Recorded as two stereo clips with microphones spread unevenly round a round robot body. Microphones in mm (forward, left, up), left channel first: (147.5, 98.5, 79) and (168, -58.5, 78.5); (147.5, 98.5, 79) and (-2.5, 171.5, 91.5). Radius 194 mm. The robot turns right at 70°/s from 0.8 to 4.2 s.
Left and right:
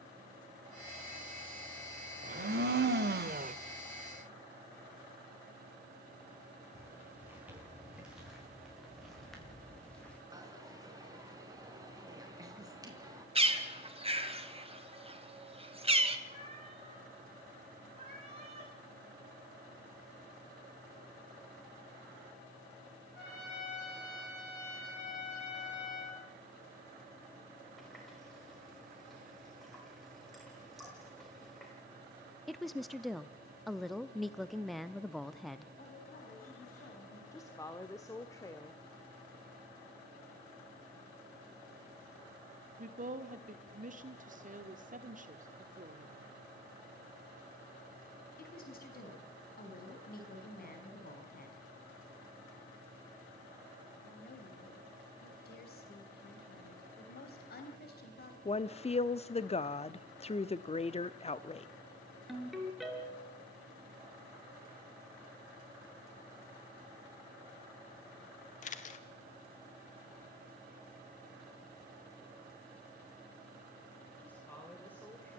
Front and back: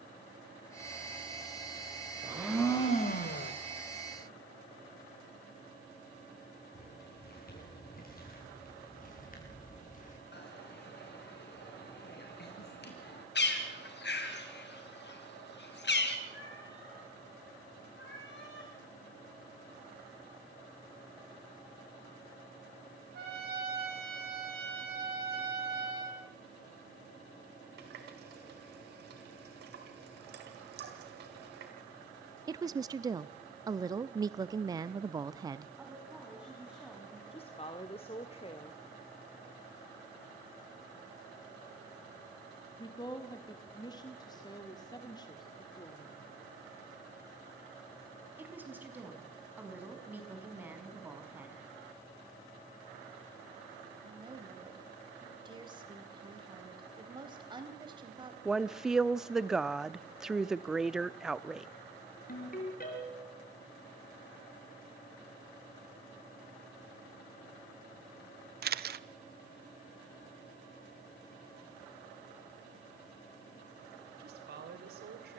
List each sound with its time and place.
2.2 s a blender: 135° right, 1.2 m; by 3.5 s 45° right, 1.2 m
6.8 s footsteps: 5° right, 9.5 m; by 10.2 s 15° left, 8 m
10.3 s a dropped coin: 15° right, 3.5 m
13.3 s a bird: 30° right, 2.5 m
16.3 s a cat meowing: 35° right, 8 m
23.1 s a trumpet: 130° left, 9 m
27.8 s a running tap: 175° right, 1.7 m
32.5 s a woman speaking: 170° right, 0.6 m
35.8 s a woman speaking: 70° left, 4 m
37.3 s a woman speaking: 25° left, 1.7 m
42.8 s a woman speaking: 85° right, 1.6 m
48.4 s a woman speaking: 75° left, 5 m
54.0 s a woman speaking: 90° left, 3.5 m
58.5 s a woman speaking: 65° left, 1.1 m
62.3 s a ringtone: 5° left, 5 m
68.6 s a camera shutter: 135° left, 0.8 m
74.2 s a woman speaking: straight behind, 2.5 m